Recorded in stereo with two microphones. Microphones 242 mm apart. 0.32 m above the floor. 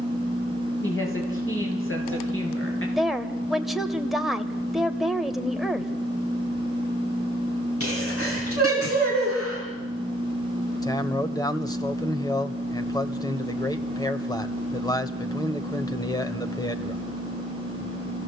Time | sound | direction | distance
0.8 | a woman speaking | 55° left (ahead or behind) | 7 m
3.0 | a woman speaking | centre (ahead or behind) | 1.2 m
7.8 | a sneeze | 70° left (ahead or behind) | 4 m
10.8 | a man speaking | 15° left (ahead or behind) | 1.0 m